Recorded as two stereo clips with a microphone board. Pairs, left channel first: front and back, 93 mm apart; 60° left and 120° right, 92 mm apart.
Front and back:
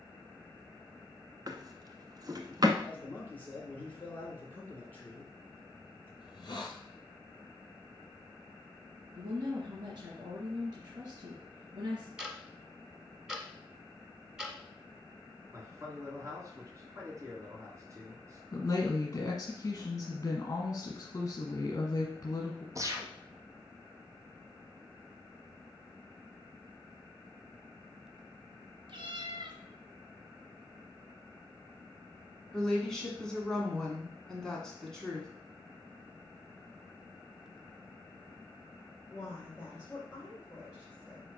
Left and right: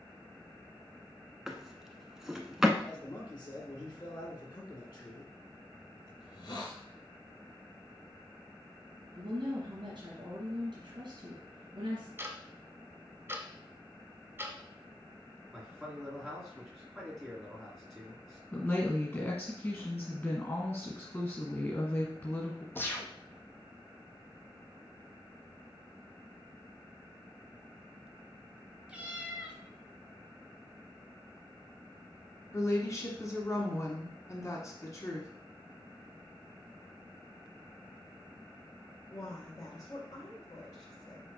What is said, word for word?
As the monkey said when he fell out of the coconut tree. You will know how much I've already learned to trust you when I... My funny little house, which was quite a dear little house, too. But lately, the executions have been almost exclusively of a political... Her ladyship is a rum one, and that's the truth. Why, that's what I wished, said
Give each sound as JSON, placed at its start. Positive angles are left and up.
{"t": 1.5, "sound": "a drawer", "azimuth_deg": 155, "distance_m": 0.8}
{"t": 2.8, "sound": "a man speaking", "azimuth_deg": 60, "distance_m": 2.0}
{"t": 6.2, "sound": "a hiss", "azimuth_deg": 35, "distance_m": 3.0}
{"t": 9.1, "sound": "a woman speaking", "azimuth_deg": -145, "distance_m": 3.0}
{"t": 12.2, "sound": "ticking", "azimuth_deg": -100, "distance_m": 1.0}
{"t": 15.5, "sound": "a man speaking", "azimuth_deg": 155, "distance_m": 2.0}
{"t": 18.5, "sound": "a woman speaking", "azimuth_deg": 15, "distance_m": 1.4}
{"t": 22.8, "sound": "a gunshot", "azimuth_deg": 125, "distance_m": 1.1}
{"t": 28.9, "sound": "a cat meowing", "azimuth_deg": 160, "distance_m": 0.9}
{"t": 32.5, "sound": "a woman speaking", "azimuth_deg": 80, "distance_m": 1.6}
{"t": 39.1, "sound": "a woman speaking", "azimuth_deg": 95, "distance_m": 2.0}